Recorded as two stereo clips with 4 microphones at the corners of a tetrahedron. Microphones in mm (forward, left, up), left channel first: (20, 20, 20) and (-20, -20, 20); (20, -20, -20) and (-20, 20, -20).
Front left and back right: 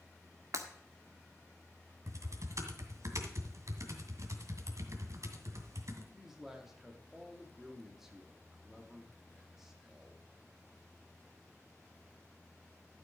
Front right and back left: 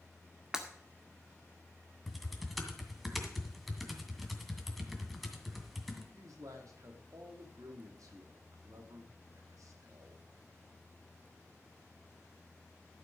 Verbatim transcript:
These last have all the brilliance here, clever.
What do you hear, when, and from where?
0.5 s breaking glass: 145° right, 1.6 m
2.1 s typing on a keyboard: 135° right, 2 m
6.1 s a man speaking: 140° left, 3 m